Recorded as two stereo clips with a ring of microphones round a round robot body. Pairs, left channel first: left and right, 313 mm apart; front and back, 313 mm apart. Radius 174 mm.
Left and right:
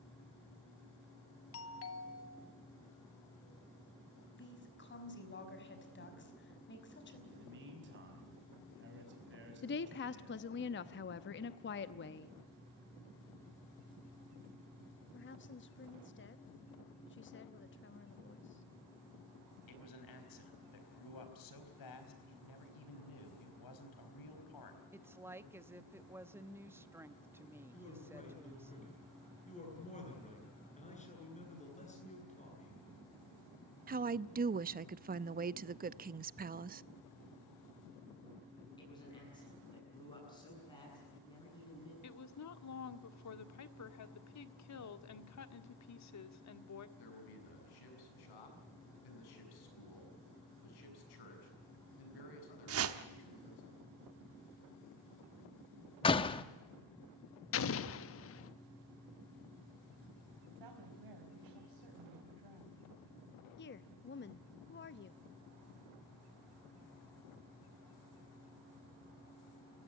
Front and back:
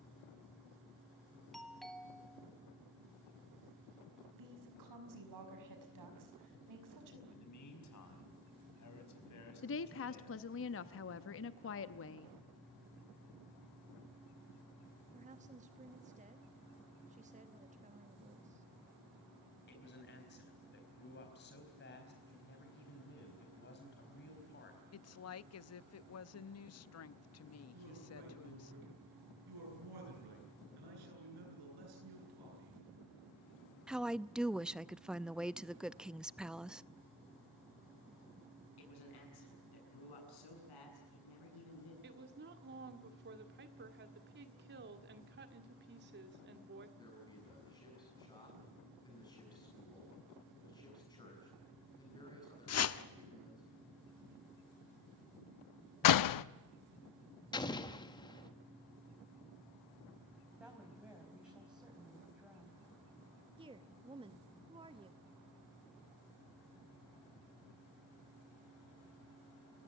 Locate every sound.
1.5 s a doorbell: 90° left, 1.8 m
4.3 s a woman speaking: 145° left, 5.5 m
7.3 s a man speaking: 30° right, 5 m
9.6 s a woman speaking: 40° left, 0.7 m
15.1 s a woman speaking: 120° left, 1.2 m
19.7 s a man speaking: 60° left, 4.5 m
24.9 s a woman speaking: 10° right, 0.8 m
27.7 s a man speaking: 160° left, 9.5 m
33.9 s a woman speaking: 95° right, 0.6 m
38.8 s a man speaking: 10° left, 8 m
42.0 s a woman speaking: 120° left, 1.7 m
47.0 s a man speaking: 80° left, 7 m
52.7 s a whoosh: 40° right, 1.1 m
56.0 s a door slam: 15° left, 0.6 m
57.5 s an explosion: 70° left, 1.0 m
60.6 s a woman speaking: 95° right, 4 m
63.6 s a woman speaking: 115° left, 0.7 m